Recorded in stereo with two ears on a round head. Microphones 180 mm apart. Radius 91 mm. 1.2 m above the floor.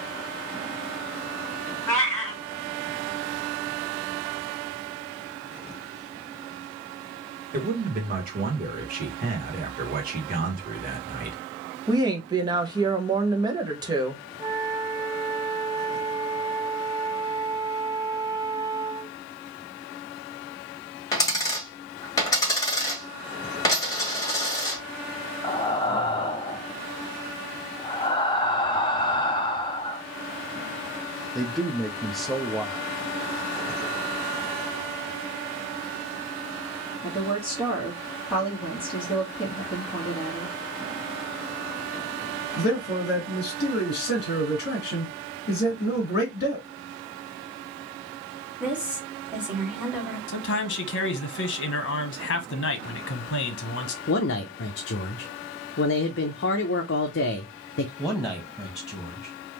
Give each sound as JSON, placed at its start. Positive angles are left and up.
{"t": 1.9, "sound": "a cat meowing", "side_deg": 5, "distance_m": 2.0}
{"t": 7.5, "sound": "a man speaking", "side_deg": -50, "distance_m": 1.7}
{"t": 11.9, "sound": "a woman speaking", "side_deg": -20, "distance_m": 1.2}
{"t": 14.4, "sound": "a flute", "side_deg": -20, "distance_m": 1.7}
{"t": 21.1, "sound": "a dropped coin", "side_deg": 20, "distance_m": 1.6}
{"t": 25.4, "sound": "breathing", "side_deg": 25, "distance_m": 0.7}
{"t": 31.4, "sound": "a man speaking", "side_deg": 0, "distance_m": 0.6}
{"t": 37.0, "sound": "a woman speaking", "side_deg": 25, "distance_m": 1.5}
{"t": 42.6, "sound": "a man speaking", "side_deg": 55, "distance_m": 1.8}
{"t": 48.6, "sound": "a woman speaking", "side_deg": -5, "distance_m": 2.5}
{"t": 50.3, "sound": "a man speaking", "side_deg": 65, "distance_m": 1.1}
{"t": 54.1, "sound": "a man speaking", "side_deg": 60, "distance_m": 0.6}
{"t": 58.0, "sound": "a man speaking", "side_deg": -5, "distance_m": 1.0}